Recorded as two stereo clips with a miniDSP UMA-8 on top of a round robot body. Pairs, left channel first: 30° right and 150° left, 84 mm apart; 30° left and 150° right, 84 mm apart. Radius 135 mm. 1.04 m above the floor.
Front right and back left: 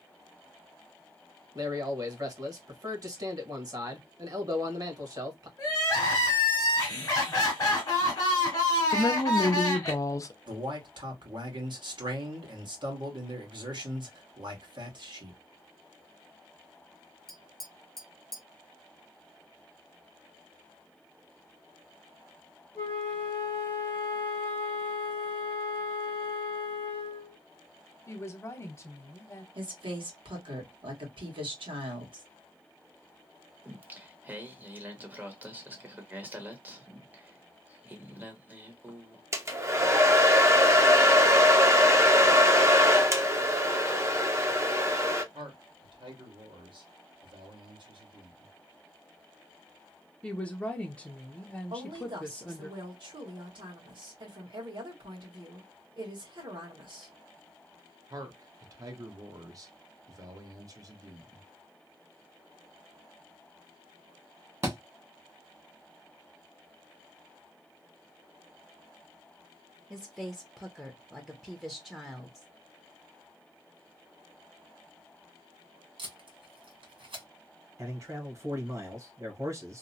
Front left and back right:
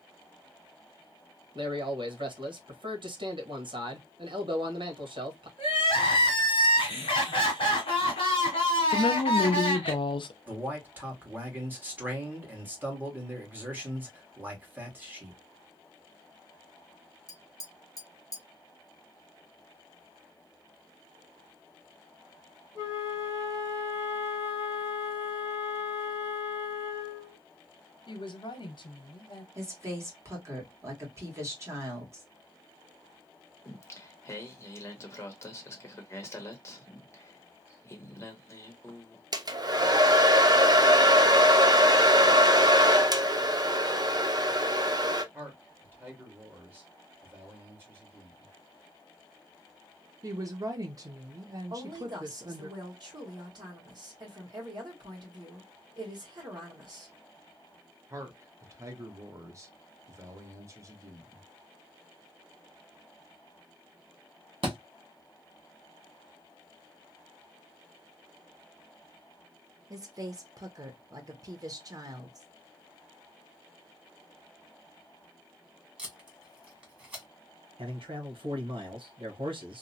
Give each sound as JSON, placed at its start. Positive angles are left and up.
{"t": 1.6, "sound": "a man speaking", "azimuth_deg": -165, "distance_m": 1.2}
{"t": 5.6, "sound": "crying", "azimuth_deg": 20, "distance_m": 1.2}
{"t": 8.9, "sound": "a woman speaking", "azimuth_deg": 20, "distance_m": 0.5}
{"t": 10.5, "sound": "a man speaking", "azimuth_deg": 145, "distance_m": 1.5}
{"t": 17.3, "sound": "tapping", "azimuth_deg": 55, "distance_m": 0.8}
{"t": 22.8, "sound": "a flute", "azimuth_deg": -90, "distance_m": 0.9}
{"t": 28.1, "sound": "a woman speaking", "azimuth_deg": 25, "distance_m": 1.0}
{"t": 29.6, "sound": "a woman speaking", "azimuth_deg": 155, "distance_m": 1.5}
{"t": 33.6, "sound": "singing", "azimuth_deg": 85, "distance_m": 1.0}
{"t": 39.3, "sound": "a hair dryer", "azimuth_deg": -165, "distance_m": 0.8}
{"t": 45.3, "sound": "a man speaking", "azimuth_deg": 150, "distance_m": 1.8}
{"t": 50.2, "sound": "a woman speaking", "azimuth_deg": -105, "distance_m": 0.5}
{"t": 51.7, "sound": "a woman speaking", "azimuth_deg": 180, "distance_m": 1.4}
{"t": 58.1, "sound": "a man speaking", "azimuth_deg": 170, "distance_m": 1.0}
{"t": 64.6, "sound": "a thud", "azimuth_deg": -155, "distance_m": 1.1}
{"t": 69.9, "sound": "a woman speaking", "azimuth_deg": -130, "distance_m": 0.8}
{"t": 76.0, "sound": "tape being pulled", "azimuth_deg": 135, "distance_m": 1.7}
{"t": 77.8, "sound": "a man speaking", "azimuth_deg": -155, "distance_m": 1.1}